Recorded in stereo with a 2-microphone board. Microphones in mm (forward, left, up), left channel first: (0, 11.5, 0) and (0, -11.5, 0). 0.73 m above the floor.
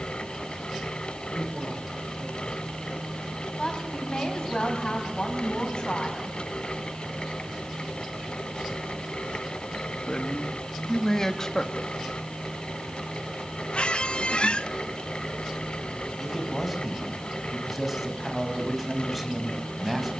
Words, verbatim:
But we may as well have one more trial. Then you may expect it. If it was evil, it possesses the power to which members of the mass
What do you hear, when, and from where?
1.3 s a man speaking: 20° right (ahead or behind), 9.5 m
3.6 s a woman speaking: 45° left (ahead or behind), 4.5 m
10.1 s a man speaking: 30° left (ahead or behind), 1.3 m
13.7 s a squeak: 50° left (ahead or behind), 0.7 m
16.2 s a man speaking: 5° right (ahead or behind), 4 m